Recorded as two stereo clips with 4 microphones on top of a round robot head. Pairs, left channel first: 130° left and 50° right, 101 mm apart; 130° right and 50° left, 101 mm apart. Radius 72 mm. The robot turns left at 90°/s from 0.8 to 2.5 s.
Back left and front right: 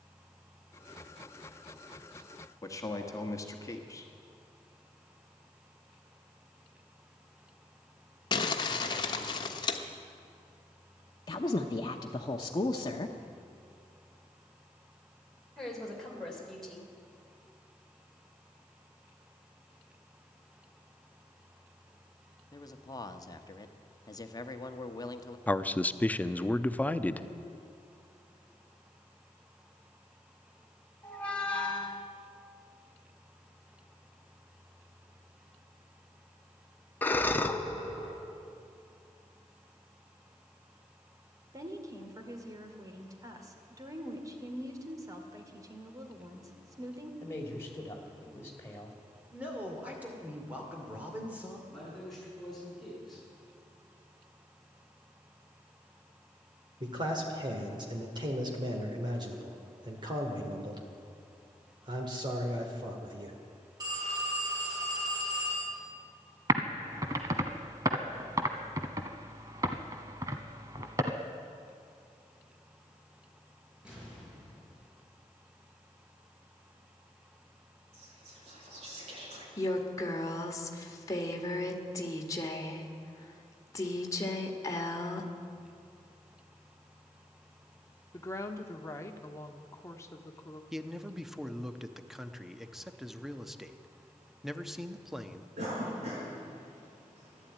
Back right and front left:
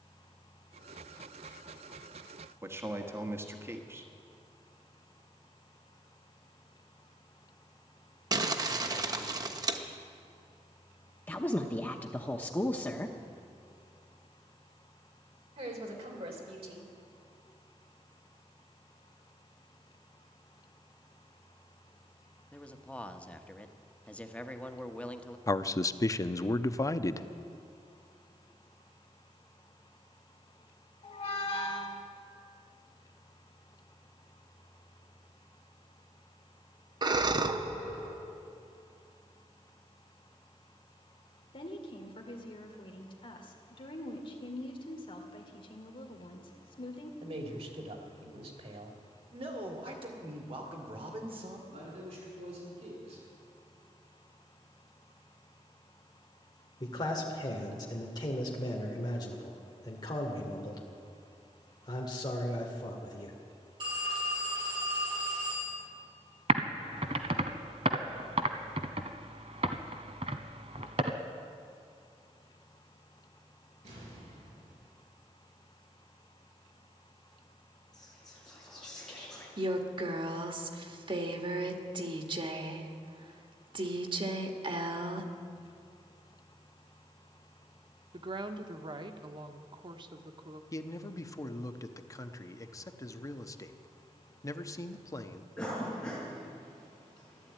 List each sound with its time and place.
2.6 s a man speaking: 95° left, 1.4 m
8.3 s crumpling: 95° left, 1.1 m
11.3 s a woman speaking: 160° left, 0.9 m
15.6 s a woman speaking: 45° left, 3 m
22.5 s a man speaking: 155° left, 1.1 m
25.5 s a man speaking: 165° right, 0.6 m
31.0 s a squeak: 150° right, 1.8 m
37.0 s breathing: 65° left, 0.9 m
41.5 s a woman speaking: 100° right, 2 m
47.2 s a man speaking: 65° left, 2.5 m
49.3 s a man speaking: 25° left, 2.5 m
51.7 s a man speaking: 45° left, 7.5 m
56.8 s a man speaking: 85° right, 2.0 m
63.8 s a phone ringing: straight ahead, 4.5 m
66.5 s typing on a keyboard: 10° left, 0.7 m
73.8 s an explosion: 35° left, 6 m
77.9 s whispering: 45° right, 6.5 m
79.6 s a woman speaking: 75° left, 1.7 m
88.1 s a woman speaking: 75° left, 1.2 m
90.7 s a man speaking: 130° right, 0.9 m
95.6 s a cough: 50° right, 7 m